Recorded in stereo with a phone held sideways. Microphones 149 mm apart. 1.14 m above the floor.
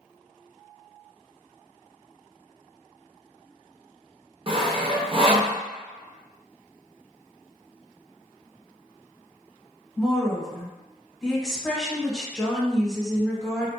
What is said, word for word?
Moreover, the expression which John uses in regard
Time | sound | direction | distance
4.5 | sawing | 40° right (ahead or behind) | 0.6 m
10.0 | a woman speaking | 5° left (ahead or behind) | 0.9 m